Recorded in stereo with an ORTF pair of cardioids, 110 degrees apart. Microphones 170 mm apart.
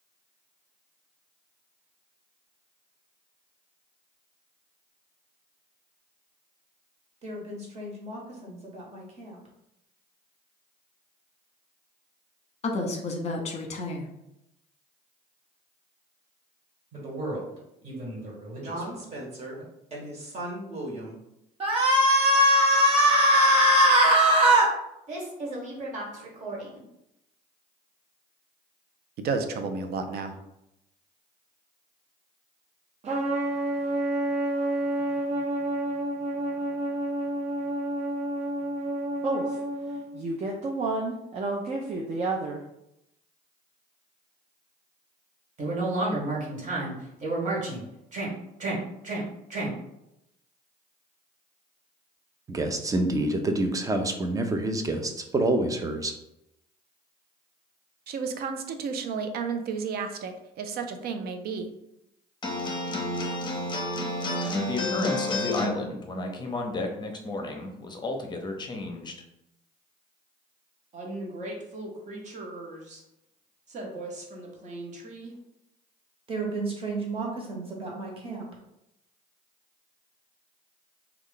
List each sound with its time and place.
7.2 s a woman speaking: 40° right, 1.3 m
12.6 s a woman speaking: 40° left, 0.8 m
16.9 s a man speaking: 55° right, 1.6 m
18.6 s a woman speaking: 40° right, 1.3 m
21.6 s a shout: 35° right, 0.8 m
25.1 s a woman speaking: 50° right, 1.6 m
29.2 s a man speaking: 65° right, 0.5 m
33.0 s a trumpet: 40° right, 0.6 m
39.2 s a woman speaking: 40° right, 0.5 m
45.6 s a man speaking: 50° right, 1.6 m
52.5 s a man speaking: 20° right, 0.5 m
58.1 s a woman speaking: 65° right, 0.5 m
62.4 s a guitar: 30° left, 0.7 m
64.7 s a man speaking: 25° left, 0.7 m
70.9 s a woman speaking: 45° right, 1.1 m
76.3 s a woman speaking: 35° right, 1.2 m